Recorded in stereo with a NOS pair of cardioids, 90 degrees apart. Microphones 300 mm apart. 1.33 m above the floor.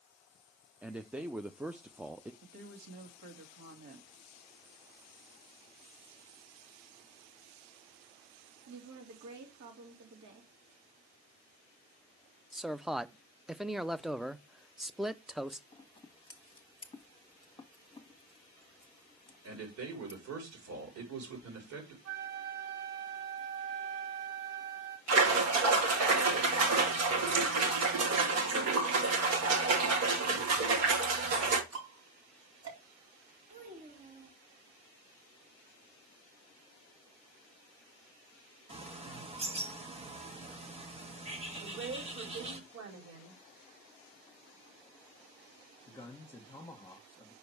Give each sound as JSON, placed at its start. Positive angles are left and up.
{"t": 0.8, "sound": "a man speaking", "azimuth_deg": -5, "distance_m": 0.5}
{"t": 2.4, "sound": "a woman speaking", "azimuth_deg": -60, "distance_m": 2.5}
{"t": 8.7, "sound": "a woman speaking", "azimuth_deg": -65, "distance_m": 2.5}
{"t": 12.5, "sound": "a man speaking", "azimuth_deg": 0, "distance_m": 0.5}
{"t": 15.7, "sound": "scissors", "azimuth_deg": 15, "distance_m": 1.5}
{"t": 19.4, "sound": "a man speaking", "azimuth_deg": -70, "distance_m": 4.5}
{"t": 22.1, "sound": "a flute", "azimuth_deg": -55, "distance_m": 1.2}
{"t": 25.1, "sound": "a splash", "azimuth_deg": -60, "distance_m": 1.9}
{"t": 31.7, "sound": "ticking", "azimuth_deg": -60, "distance_m": 4.0}
{"t": 33.5, "sound": "a child speaking", "azimuth_deg": -30, "distance_m": 2.5}
{"t": 38.7, "sound": "a bird", "azimuth_deg": -20, "distance_m": 1.5}
{"t": 41.6, "sound": "a woman speaking", "azimuth_deg": -55, "distance_m": 3.5}
{"t": 45.9, "sound": "a man speaking", "azimuth_deg": 15, "distance_m": 1.6}